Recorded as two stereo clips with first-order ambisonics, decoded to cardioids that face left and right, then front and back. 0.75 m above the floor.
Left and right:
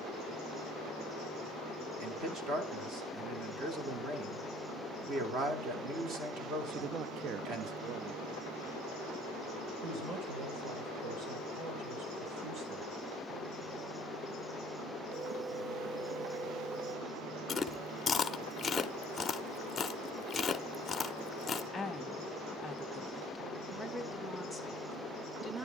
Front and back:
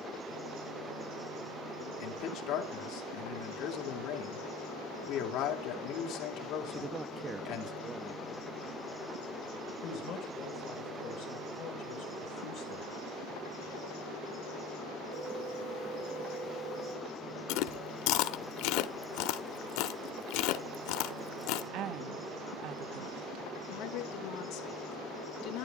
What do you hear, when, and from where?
2.0 s a man speaking: 35° right, 2.5 m
6.7 s a man speaking: 120° right, 0.5 m
9.8 s a woman speaking: 55° right, 2.5 m
15.1 s a phone ringing: 115° right, 1.2 m
17.5 s chewing: 15° left, 0.8 m
21.7 s a woman speaking: 160° left, 0.6 m
23.7 s a woman speaking: 10° right, 1.7 m